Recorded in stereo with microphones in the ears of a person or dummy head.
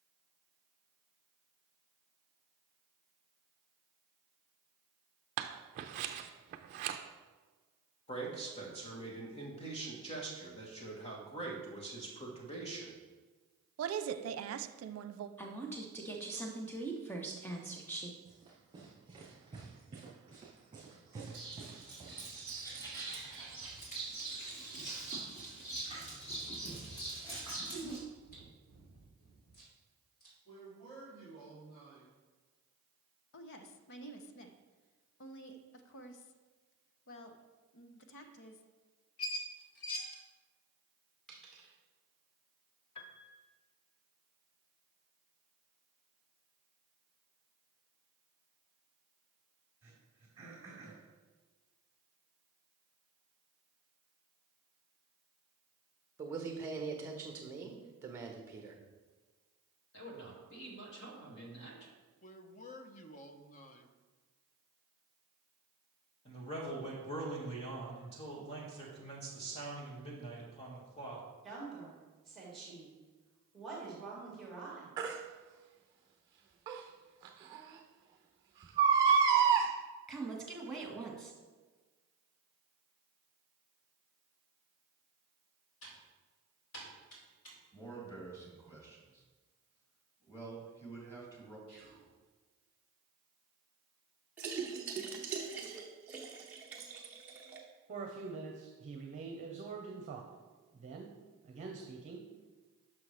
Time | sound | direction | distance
5.4 | scissors | 40° right (ahead or behind) | 0.5 m
8.1 | a man speaking | 30° left (ahead or behind) | 1.5 m
13.8 | a woman speaking | 70° right (ahead or behind) | 0.7 m
15.4 | a woman speaking | 10° left (ahead or behind) | 0.9 m
18.2 | running footsteps | 25° right (ahead or behind) | 4 m
21.3 | footsteps | 5° left (ahead or behind) | 4.5 m
28.1 | chewing | 50° left (ahead or behind) | 2.5 m
30.4 | a man speaking | 35° left (ahead or behind) | 3.5 m
33.3 | a woman speaking | 65° left (ahead or behind) | 0.8 m
39.2 | a squeak | 45° left (ahead or behind) | 1.2 m
41.3 | a dropped coin | centre (ahead or behind) | 2.0 m
43.0 | a piano | 35° left (ahead or behind) | 0.7 m
49.8 | throat clearing | 15° right (ahead or behind) | 4 m
56.2 | a man speaking | 15° right (ahead or behind) | 1.2 m
59.9 | a man speaking | 60° left (ahead or behind) | 2 m
62.2 | a man speaking | 40° left (ahead or behind) | 0.8 m
66.2 | a man speaking | 35° left (ahead or behind) | 1.9 m
71.4 | a woman speaking | centre (ahead or behind) | 3.5 m
75.0 | a baby crying | 15° right (ahead or behind) | 0.7 m
80.1 | a woman speaking | centre (ahead or behind) | 1.6 m
85.8 | typing on a keyboard | 70° left (ahead or behind) | 2.5 m
87.7 | a man speaking | 15° left (ahead or behind) | 2.5 m
91.7 | whispering | 75° left (ahead or behind) | 4 m
94.4 | a splash | 10° right (ahead or behind) | 0.8 m
97.9 | a man speaking | 35° right (ahead or behind) | 1.0 m